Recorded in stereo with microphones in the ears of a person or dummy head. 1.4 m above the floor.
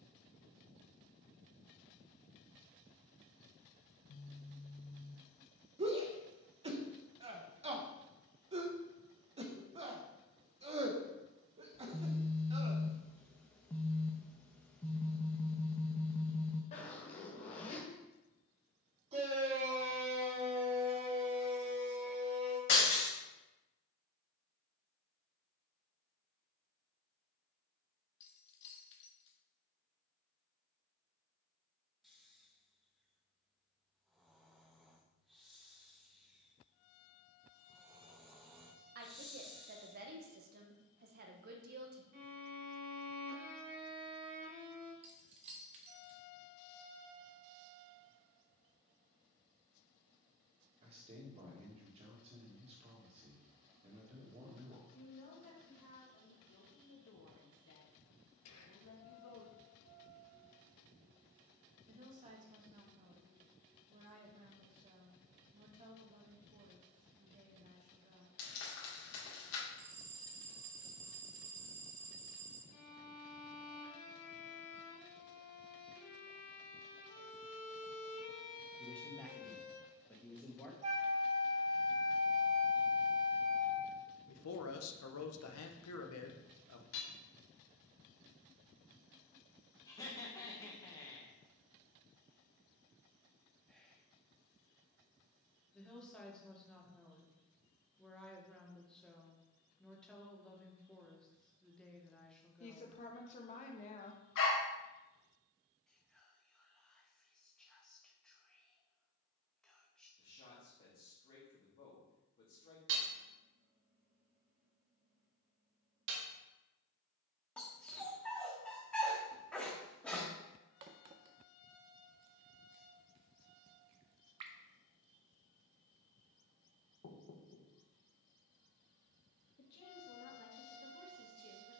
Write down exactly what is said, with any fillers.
I take it that the vetting system has had a good deal to... I stand by Andrew Johnson and his policy, and I don't want more. You know that we have a lady opening the door instead. We'll let you vote. The hillsides must not know. Where I have burned the stone, nor tell the loving quarters from day to night shall go. He wished him back again, but he was embarked. Before us arose the half pyramid of... The hillsides must not know it, where I have rounded stone, nor tell the loving forests the day that I shall go. These apartments are mine now. The shot sped straight for the boat, but strike... The Jays will not like us if the horses cheer for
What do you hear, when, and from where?
4.1 s a phone buzzing: 65° left (ahead or behind), 0.6 m
5.8 s a shout: 35° right (ahead or behind), 1.0 m
11.7 s a phone buzzing: 5° left (ahead or behind), 0.7 m
16.7 s a zipper: 30° left (ahead or behind), 1.3 m
19.1 s a shout: 35° right (ahead or behind), 2 m
22.7 s breaking glass: 50° left (ahead or behind), 3 m
28.2 s keys jangling: 55° left (ahead or behind), 1.3 m
32.0 s snoring: 5° right (ahead or behind), 0.9 m
39.0 s a woman speaking: 50° right (ahead or behind), 1.1 m
42.1 s a violin: 45° right (ahead or behind), 1.6 m
45.0 s keys jangling: 35° right (ahead or behind), 0.9 m
50.8 s a man speaking: 40° right (ahead or behind), 2.0 m
54.9 s a woman speaking: 50° left (ahead or behind), 3.5 m
56.4 s a woman speaking: 70° left (ahead or behind), 1.1 m
58.5 s whispering: 80° left, 1.2 m
61.9 s a woman speaking: 40° right (ahead or behind), 1.4 m
68.4 s frying: 65° left (ahead or behind), 2 m
69.8 s a bell: 65° right (ahead or behind), 1.6 m
72.7 s a violin: 80° left, 2.5 m
78.8 s a man speaking: 5° left (ahead or behind), 1.4 m
80.8 s a flute: 35° right (ahead or behind), 0.9 m
84.3 s a man speaking: 85° left, 1.0 m
86.9 s hammering: 65° left (ahead or behind), 1.4 m
89.9 s laughter: 15° left (ahead or behind), 1.6 m
93.7 s whispering: centre (ahead or behind), 1.8 m
95.7 s a woman speaking: centre (ahead or behind), 1.6 m
102.6 s a woman speaking: 40° left (ahead or behind), 1.2 m
104.3 s a dog barking: 65° left (ahead or behind), 2.5 m
105.9 s whispering: centre (ahead or behind), 1.6 m
110.2 s a man speaking: 45° left (ahead or behind), 2 m
112.9 s hammering: 70° right (ahead or behind), 1.2 m
117.6 s a dog barking: centre (ahead or behind), 1.1 m
120.8 s a crack: 30° right (ahead or behind), 0.5 m
127.0 s knocking: 70° left (ahead or behind), 1.1 m
129.6 s a woman speaking: 55° left (ahead or behind), 1.8 m